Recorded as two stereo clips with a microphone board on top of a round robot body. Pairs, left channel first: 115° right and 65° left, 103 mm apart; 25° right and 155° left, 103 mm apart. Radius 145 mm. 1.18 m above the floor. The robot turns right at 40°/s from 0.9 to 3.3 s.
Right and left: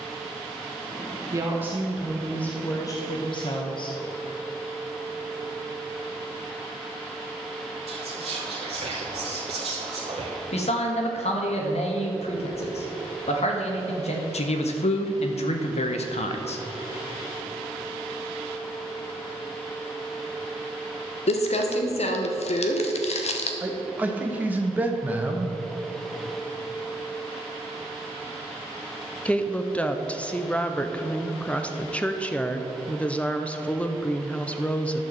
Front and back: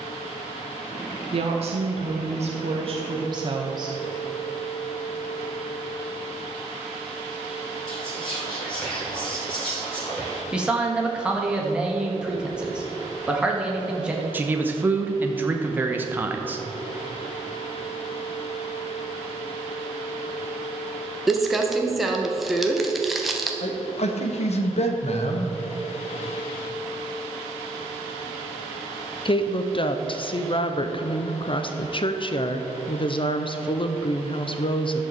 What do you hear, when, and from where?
1.3 s a woman speaking: 125° left, 1.1 m; by 4.0 s 155° right, 1.1 m
7.9 s whispering: 60° left, 1.4 m
10.5 s a man speaking: 120° right, 1.7 m
14.3 s a man speaking: 130° right, 0.9 m
21.3 s crumpling: 110° right, 1.0 m
23.6 s a man speaking: 10° right, 1.1 m
29.2 s a woman speaking: 35° right, 0.8 m